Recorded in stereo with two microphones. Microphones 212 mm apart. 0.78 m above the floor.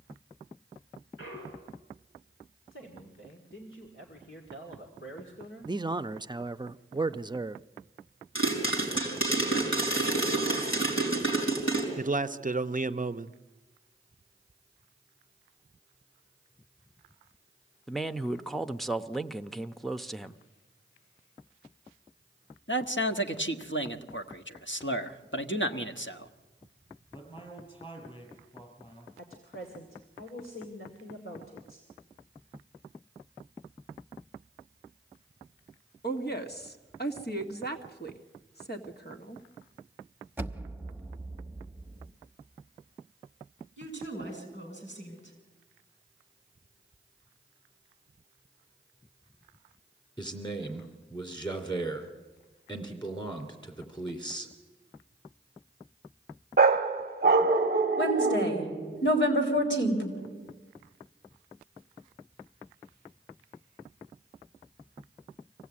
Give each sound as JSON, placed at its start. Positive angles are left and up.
{"t": 1.2, "sound": "a clunk", "side_deg": 65, "distance_m": 6.0}
{"t": 2.7, "sound": "a man speaking", "side_deg": 70, "distance_m": 2.5}
{"t": 5.7, "sound": "a man speaking", "side_deg": -20, "distance_m": 0.5}
{"t": 8.3, "sound": "a pop", "side_deg": 75, "distance_m": 4.0}
{"t": 12.0, "sound": "a man speaking", "side_deg": -40, "distance_m": 0.6}
{"t": 17.9, "sound": "a man speaking", "side_deg": 0, "distance_m": 0.7}
{"t": 22.7, "sound": "a man speaking", "side_deg": 65, "distance_m": 1.2}
{"t": 27.1, "sound": "a man speaking", "side_deg": 30, "distance_m": 7.0}
{"t": 29.2, "sound": "a woman speaking", "side_deg": 75, "distance_m": 2.5}
{"t": 36.0, "sound": "a woman speaking", "side_deg": 50, "distance_m": 1.8}
{"t": 40.4, "sound": "an explosion", "side_deg": -10, "distance_m": 1.3}
{"t": 43.8, "sound": "a woman speaking", "side_deg": 60, "distance_m": 6.0}
{"t": 50.2, "sound": "a man speaking", "side_deg": 20, "distance_m": 3.0}
{"t": 56.6, "sound": "a dog barking", "side_deg": -50, "distance_m": 1.1}
{"t": 58.0, "sound": "a woman speaking", "side_deg": 60, "distance_m": 4.0}